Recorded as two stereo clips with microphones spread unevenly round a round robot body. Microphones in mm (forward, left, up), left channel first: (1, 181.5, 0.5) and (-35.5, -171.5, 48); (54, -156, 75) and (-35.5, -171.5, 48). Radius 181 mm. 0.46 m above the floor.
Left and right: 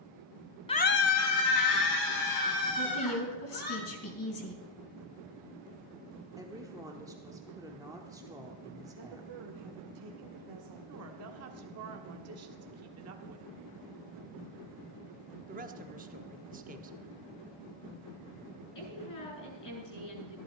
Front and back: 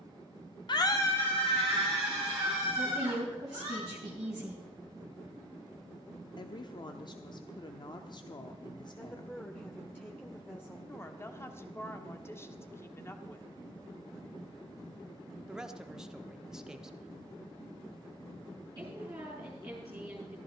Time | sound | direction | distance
0.7 | a scream | 30° left | 0.9 m
2.8 | a woman speaking | 135° left | 3.5 m
6.4 | a woman speaking | 10° right | 0.9 m
9.0 | a woman speaking | 70° right | 1.4 m
10.9 | a woman speaking | 65° right | 1.5 m
15.5 | a man speaking | 150° right | 1.0 m
18.8 | a woman speaking | 125° left | 7 m